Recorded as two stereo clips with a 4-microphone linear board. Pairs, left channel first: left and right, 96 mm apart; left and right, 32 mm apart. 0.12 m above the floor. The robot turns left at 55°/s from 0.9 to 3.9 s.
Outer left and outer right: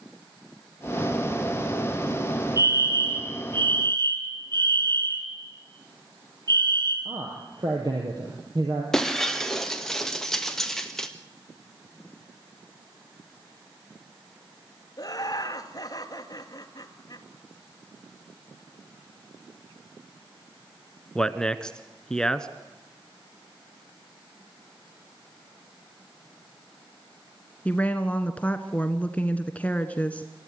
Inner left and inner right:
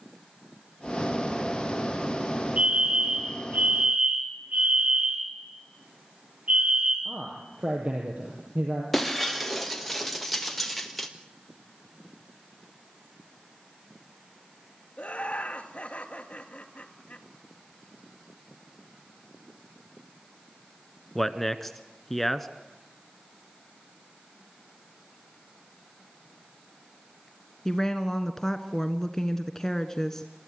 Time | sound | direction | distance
2.6 | a fire alarm | 45° right | 4.5 m
7.0 | a man speaking | 45° right (ahead or behind) | 3.5 m
8.9 | breaking glass | 5° left (ahead or behind) | 2 m
15.0 | laughter | 40° left (ahead or behind) | 1.7 m
21.1 | a man speaking | 10° left (ahead or behind) | 1.2 m
27.6 | a woman speaking | 15° left (ahead or behind) | 1.1 m